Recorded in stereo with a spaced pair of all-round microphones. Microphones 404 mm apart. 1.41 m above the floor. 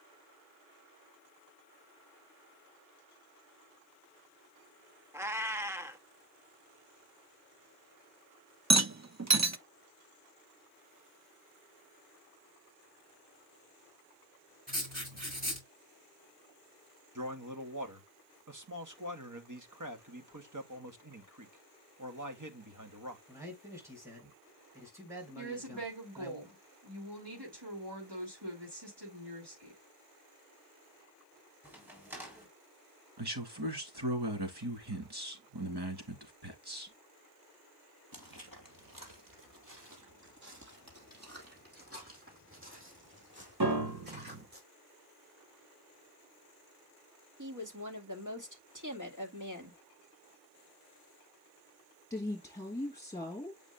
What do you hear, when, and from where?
5.1 s a cat meowing: 5° right (ahead or behind), 0.8 m
8.7 s a rattle: 45° right (ahead or behind), 0.6 m
14.7 s writing: 25° right (ahead or behind), 7.5 m
17.1 s a man speaking: 50° right (ahead or behind), 1.4 m
23.3 s a man speaking: 5° right (ahead or behind), 5 m
25.4 s a woman speaking: 85° right, 2.5 m
31.6 s a crack: 5° right (ahead or behind), 4 m
33.2 s a man speaking: 80° right, 3 m
38.1 s footsteps: 55° right (ahead or behind), 2.5 m; by 44.6 s 25° right (ahead or behind), 5 m
43.6 s a piano: 70° right (ahead or behind), 1.6 m
47.4 s a woman speaking: 50° right (ahead or behind), 2 m
52.1 s a woman speaking: 10° left (ahead or behind), 2.5 m